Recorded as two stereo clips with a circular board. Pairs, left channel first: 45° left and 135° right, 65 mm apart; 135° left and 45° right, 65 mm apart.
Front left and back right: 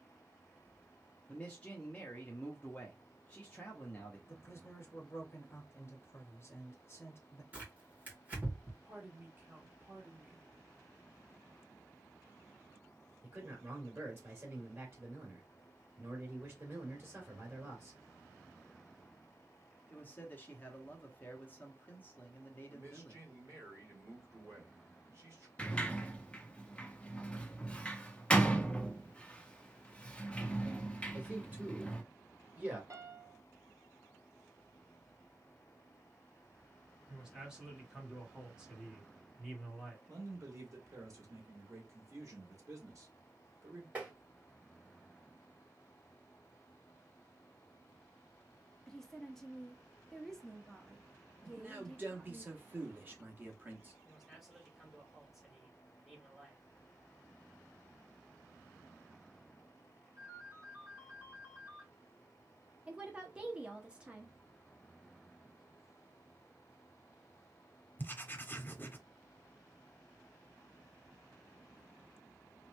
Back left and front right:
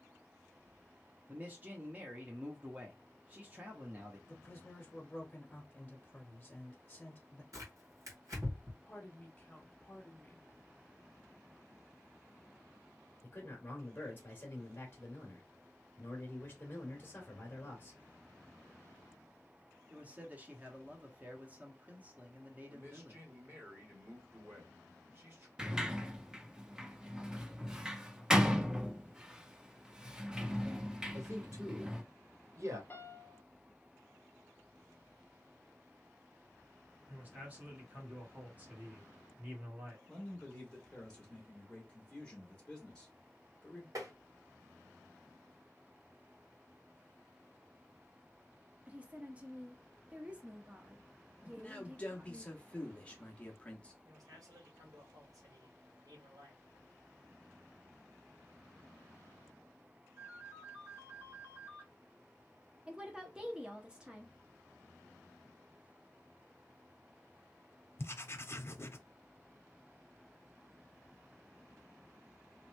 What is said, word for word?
The Miss Jenny married and moved away. She's traveling now. The prisoners were broken up into parties and sent the... Pardon me, Count, pardon me. He could not wrong the birds by sending them back to the milliner, nor did he wish the milliner to suffer by their loss. It was said that she had a love affair with some princeling in the native village. Miss Jenny married and moved away. She's... I think, too. Yeah. We must absolutely come to a halt, said he, and even a light. London believed that Paris was making a great confusion of its business. But re- But he said unto me, there is no God. Yea, now don't be so foolish, my dear prince. We must absolutely come to a halt, said he, and even a light. And what about Davy all this time?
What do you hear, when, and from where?
1.3 s a man speaking: 10° right, 0.8 m
4.3 s a man speaking: 70° left, 0.8 m
7.5 s tearing paper: 70° right, 1.9 m
8.8 s a woman speaking: 165° right, 1.3 m
13.2 s a man speaking: 175° right, 1.3 m
19.9 s a man speaking: 5° left, 1.0 m
22.7 s a man speaking: 95° right, 2 m
25.6 s a sliding door: 5° left, 0.5 m
31.1 s a man speaking: 75° right, 1.6 m
32.9 s a piano: 170° right, 0.9 m
37.1 s a man speaking: 70° right, 1.3 m
40.1 s a man speaking: 145° right, 1.2 m
44.0 s tapping: 65° right, 1.8 m
48.9 s a woman speaking: 30° right, 0.6 m
51.5 s a man speaking: 165° right, 1.0 m
54.0 s a man speaking: 50° right, 2 m
60.2 s a ringtone: 90° right, 1.7 m
62.9 s a woman speaking: 95° right, 0.6 m
68.0 s writing: 95° left, 0.5 m